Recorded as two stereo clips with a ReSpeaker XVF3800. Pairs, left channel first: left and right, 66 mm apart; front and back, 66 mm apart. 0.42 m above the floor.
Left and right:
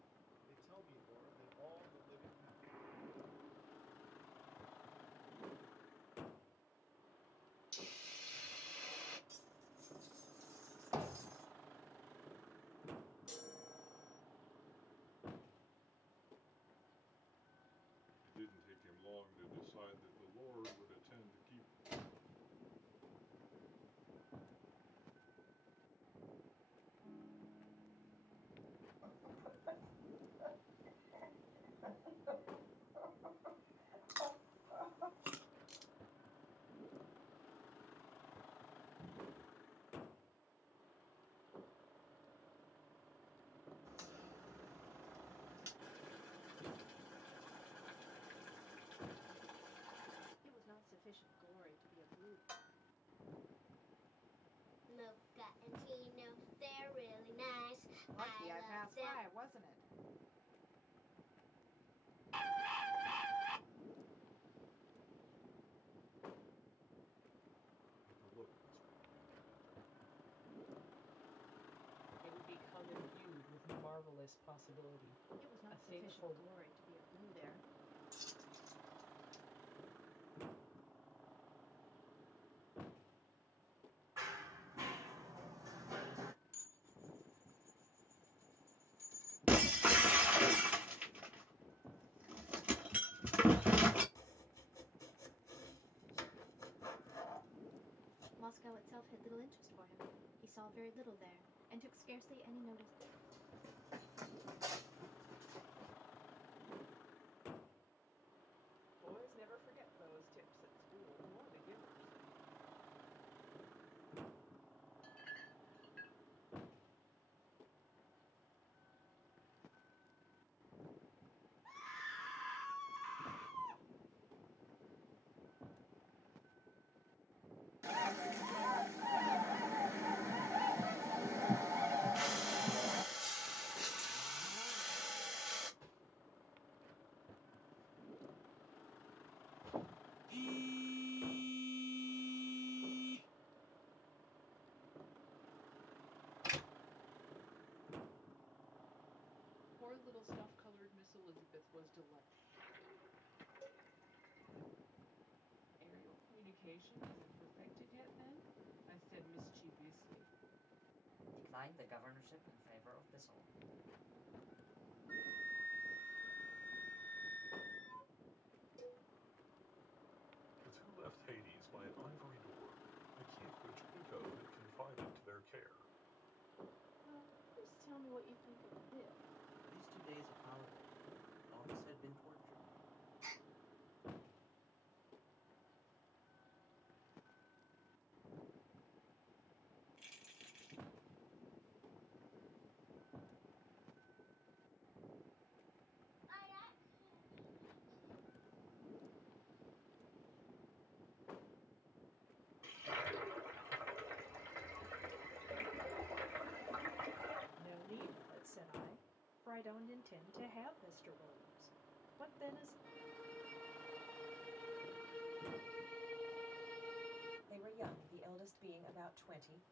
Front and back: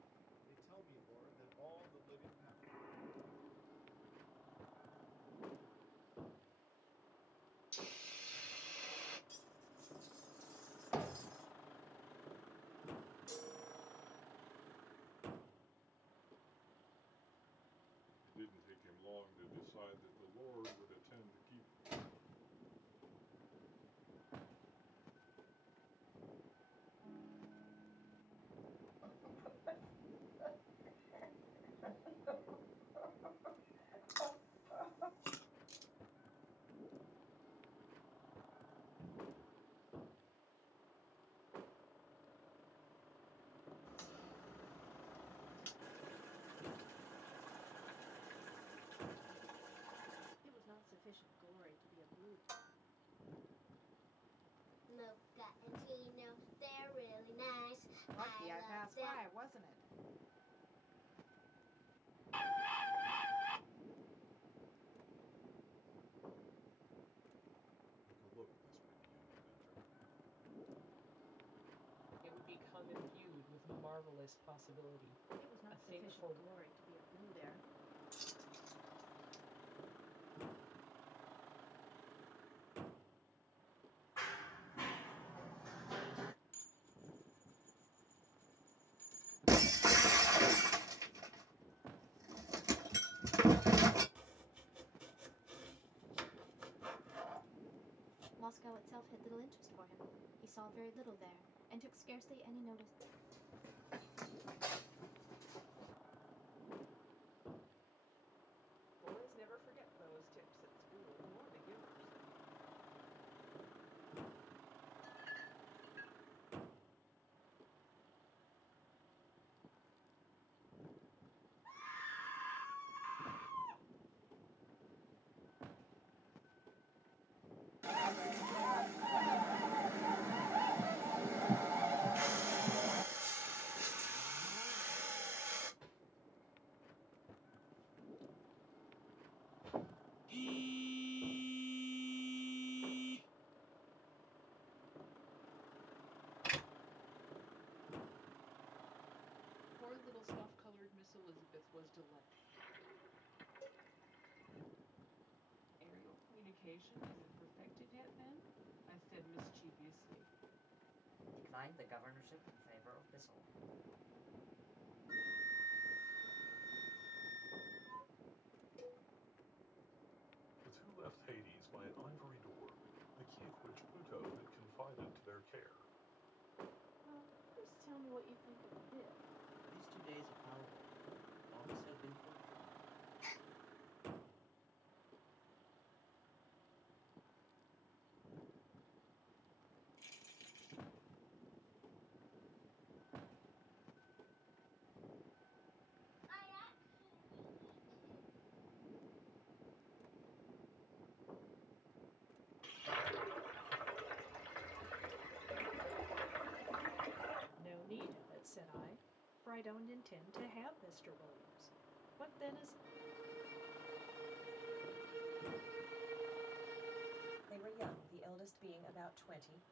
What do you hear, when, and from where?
0.5 s a man speaking: 15° right, 1.7 m; by 2.5 s 70° right, 2 m
2.6 s an explosion: 95° right, 1.4 m
7.7 s a hiss: 35° left, 1.1 m
9.3 s cutlery clinking: 50° right, 1.3 m
10.9 s hammering: 70° right, 2 m
13.3 s a chime: 15° right, 0.9 m
18.2 s a man speaking: 25° right, 1.5 m
20.6 s a microwave: 135° right, 1.1 m
27.0 s a piano: 115° right, 1.3 m
29.0 s laughter: 75° right, 2.0 m
34.1 s chewing: 40° right, 0.5 m
35.7 s a crack: 175° right, 1.2 m
39.0 s a cupboard door: 50° right, 0.9 m
43.9 s a crack: 55° right, 1.0 m
45.8 s boiling: 25° right, 1.5 m
50.4 s a woman speaking: 175° right, 0.8 m
52.5 s dishes clattering: 150° right, 1.4 m
54.9 s singing: 10° right, 1.3 m
58.1 s a woman speaking: 115° right, 0.8 m
62.3 s a scream: 25° right, 0.8 m
68.1 s a man speaking: 115° left, 0.9 m
72.2 s a woman speaking: 135° left, 0.9 m
75.4 s a woman speaking: 20° right, 1.4 m
78.1 s a dropped coin: 75° right, 1.6 m
84.2 s running footsteps: 45° right, 1.5 m; by 86.3 s 110° right, 0.7 m
86.5 s dishes clattering: 55° right, 0.9 m
89.5 s breaking glass: 155° right, 0.8 m
94.2 s chopping: 105° left, 0.9 m
98.4 s a woman speaking: 110° right, 1.5 m
103.0 s running footsteps: 140° right, 1.2 m; by 105.9 s 30° right, 1.4 m
109.0 s a woman speaking: 50° right, 1.6 m
115.0 s a clink: 160° left, 0.7 m
121.7 s a scream: 10° left, 1.2 m
127.8 s a bird: 130° right, 0.7 m
132.1 s breathing: 165° right, 0.7 m
135.8 s a whoosh: 110° right, 1.4 m
140.3 s a phone buzzing: 65° right, 1.8 m
146.4 s a door slam: 65° right, 1.7 m
149.8 s a woman speaking: 90° right, 0.8 m
152.3 s a toilet flushing: 60° right, 1.5 m
153.6 s a cowbell: 35° right, 1.7 m
155.8 s a woman speaking: 60° right, 2 m
161.4 s a man speaking: 135° right, 1.5 m
165.1 s a flute: 150° left, 0.7 m
168.8 s a cowbell: 65° right, 1.7 m
170.6 s a man speaking: 50° right, 1.8 m
177.1 s a woman speaking: 155° left, 1.0 m
179.6 s a man speaking: 85° right, 1.4 m
183.2 s a gasp: 60° right, 2.0 m
190.0 s keys jangling: 10° right, 1.1 m
196.3 s a child speaking: 75° right, 1.7 m
202.6 s a toilet flushing: 70° right, 2 m
207.6 s a woman speaking: 100° right, 0.9 m
212.8 s a violin: 160° left, 1.0 m
217.5 s a woman speaking: 75° right, 2 m